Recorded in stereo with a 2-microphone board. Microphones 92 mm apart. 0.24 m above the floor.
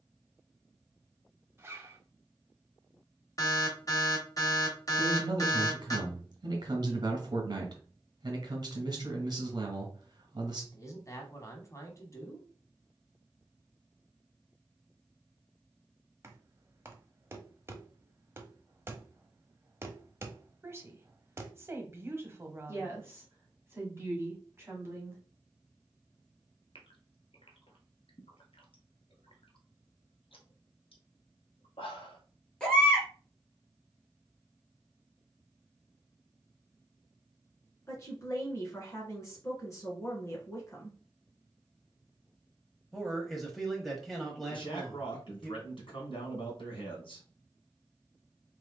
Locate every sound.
1.6 s a zipper: 25° right (ahead or behind), 1.0 m
3.4 s an alarm: 35° left (ahead or behind), 1.5 m
5.0 s a man speaking: 45° right (ahead or behind), 1.7 m
10.7 s a man speaking: 35° left (ahead or behind), 1.3 m
16.2 s knocking: 30° right (ahead or behind), 0.7 m
20.6 s a woman speaking: 30° right (ahead or behind), 1.1 m
22.7 s a woman speaking: 25° right (ahead or behind), 2 m
26.8 s a gasp: 80° left, 1.2 m
32.6 s a baby crying: 10° left (ahead or behind), 2 m
37.9 s a woman speaking: 30° left (ahead or behind), 2.5 m
42.9 s a man speaking: centre (ahead or behind), 1.0 m
44.5 s a man speaking: 60° left (ahead or behind), 2.5 m